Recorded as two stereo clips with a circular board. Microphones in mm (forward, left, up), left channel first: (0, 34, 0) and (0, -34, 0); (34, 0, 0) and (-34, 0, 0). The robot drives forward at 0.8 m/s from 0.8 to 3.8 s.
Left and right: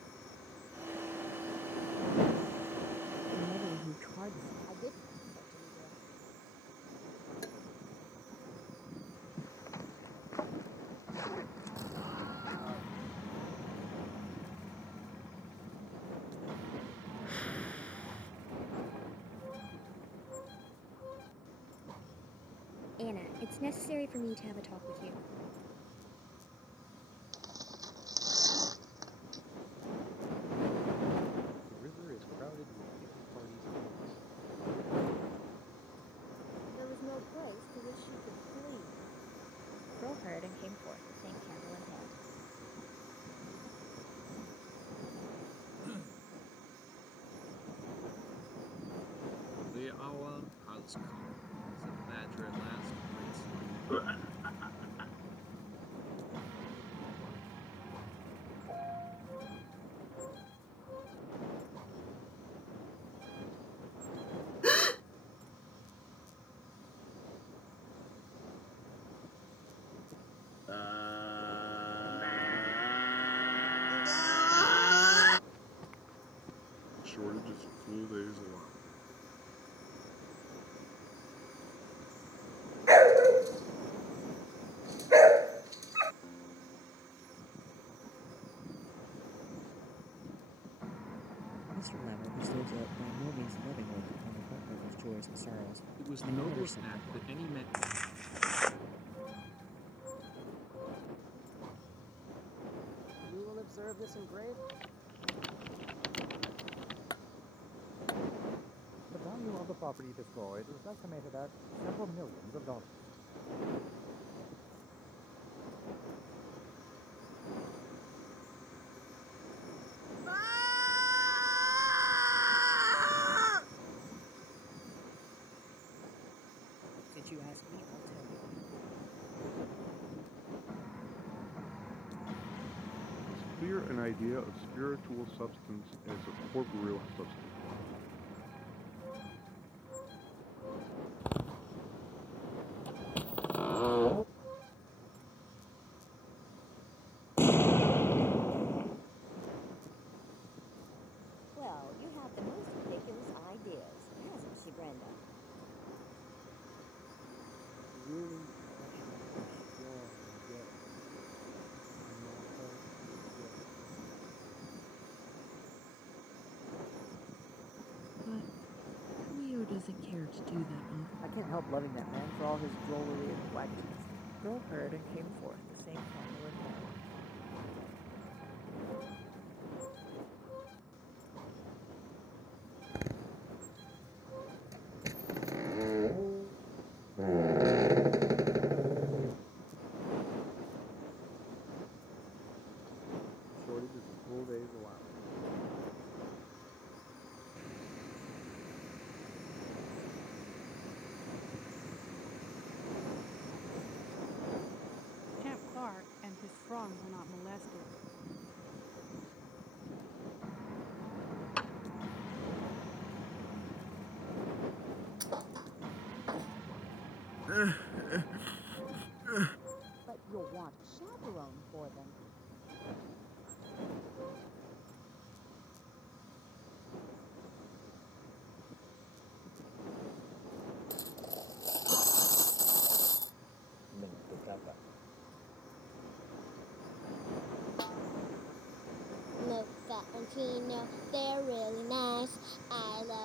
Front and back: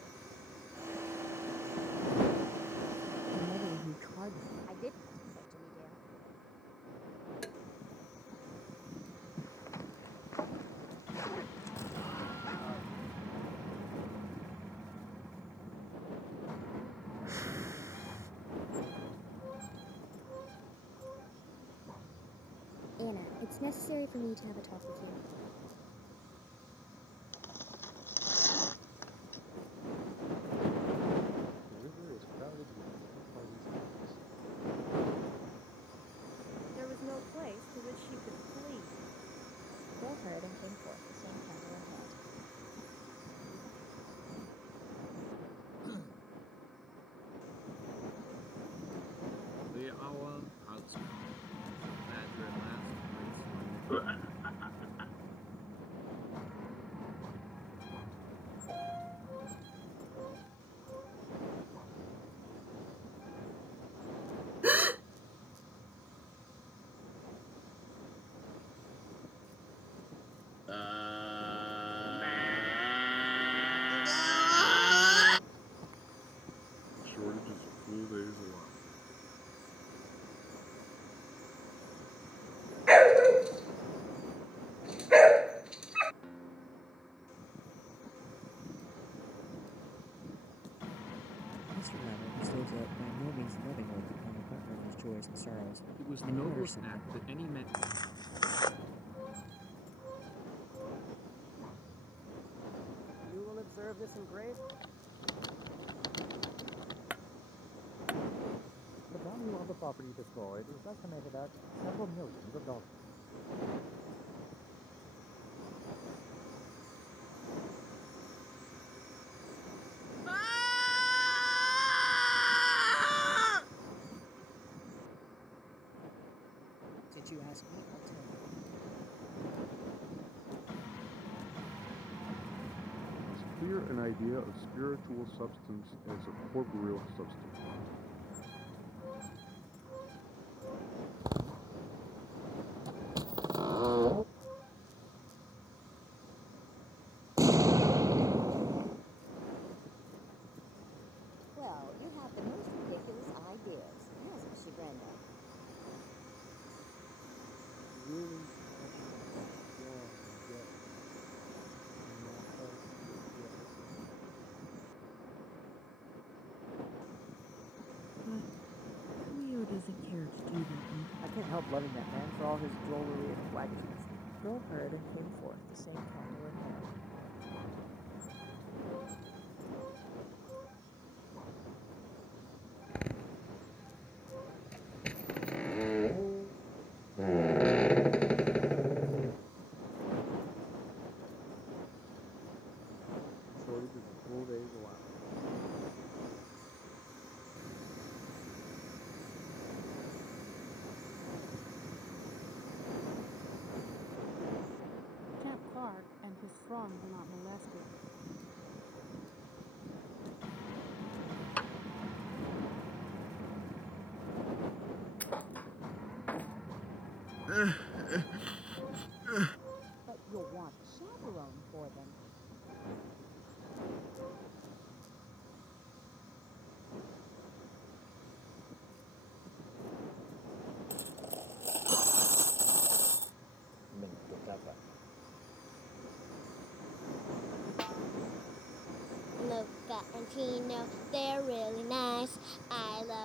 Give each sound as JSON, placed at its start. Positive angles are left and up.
{"t": 3.3, "sound": "a woman speaking", "azimuth_deg": -140}
{"t": 4.7, "sound": "a woman speaking", "azimuth_deg": 80}
{"t": 7.4, "sound": "tapping", "azimuth_deg": 85}
{"t": 9.4, "sound": "a zipper", "azimuth_deg": 45}
{"t": 11.8, "sound": "an explosion", "azimuth_deg": -50}
{"t": 17.1, "sound": "a whoosh", "azimuth_deg": 155}
{"t": 23.0, "sound": "a woman speaking", "azimuth_deg": 10}
{"t": 27.3, "sound": "tearing paper", "azimuth_deg": -55}
{"t": 31.7, "sound": "a man speaking", "azimuth_deg": 170}
{"t": 36.7, "sound": "a woman speaking", "azimuth_deg": 110}
{"t": 40.0, "sound": "a woman speaking", "azimuth_deg": 160}
{"t": 45.8, "sound": "throat clearing", "azimuth_deg": -30}
{"t": 49.7, "sound": "a man speaking", "azimuth_deg": 180}
{"t": 53.9, "sound": "laughter", "azimuth_deg": 45}
{"t": 58.7, "sound": "a piano", "azimuth_deg": -90}
{"t": 64.6, "sound": "a gasp", "azimuth_deg": 145}
{"t": 70.7, "sound": "a scream", "azimuth_deg": 90}
{"t": 75.5, "sound": "footsteps", "azimuth_deg": -170}
{"t": 77.0, "sound": "a man speaking", "azimuth_deg": -15}
{"t": 82.9, "sound": "a dog barking", "azimuth_deg": -105}
{"t": 86.2, "sound": "a guitar", "azimuth_deg": 100}
{"t": 91.8, "sound": "a man speaking", "azimuth_deg": -45}
{"t": 96.0, "sound": "a man speaking", "azimuth_deg": 30}
{"t": 97.7, "sound": "tearing paper", "azimuth_deg": 5}
{"t": 103.2, "sound": "a man speaking", "azimuth_deg": -120}
{"t": 104.7, "sound": "typing on a keyboard", "azimuth_deg": 15}
{"t": 107.1, "sound": "a clunk", "azimuth_deg": 115}
{"t": 109.1, "sound": "a man speaking", "azimuth_deg": -25}
{"t": 120.3, "sound": "a shout", "azimuth_deg": -85}
{"t": 127.1, "sound": "a man speaking", "azimuth_deg": -35}
{"t": 133.3, "sound": "a man speaking", "azimuth_deg": -165}
{"t": 141.2, "sound": "a door slam", "azimuth_deg": 160}
{"t": 147.4, "sound": "an explosion", "azimuth_deg": 145}
{"t": 151.6, "sound": "a woman speaking", "azimuth_deg": 140}
{"t": 158.0, "sound": "a man speaking", "azimuth_deg": -40}
{"t": 168.2, "sound": "a woman speaking", "azimuth_deg": -5}
{"t": 171.2, "sound": "a man speaking", "azimuth_deg": 135}
{"t": 174.4, "sound": "a woman speaking", "azimuth_deg": -25}
{"t": 182.9, "sound": "a door slam", "azimuth_deg": -70}
{"t": 193.5, "sound": "a man speaking", "azimuth_deg": 30}
{"t": 197.6, "sound": "a hiss", "azimuth_deg": -170}
{"t": 205.4, "sound": "a woman speaking", "azimuth_deg": 170}
{"t": 211.6, "sound": "a clap", "azimuth_deg": 35}
{"t": 215.2, "sound": "a thud", "azimuth_deg": -70}
{"t": 217.5, "sound": "crying", "azimuth_deg": -115}
{"t": 220.1, "sound": "a woman speaking", "azimuth_deg": -170}
{"t": 230.9, "sound": "a dropped coin", "azimuth_deg": 130}
{"t": 233.9, "sound": "a man speaking", "azimuth_deg": -135}
{"t": 237.8, "sound": "a snare drum", "azimuth_deg": 105}
{"t": 239.4, "sound": "singing", "azimuth_deg": -95}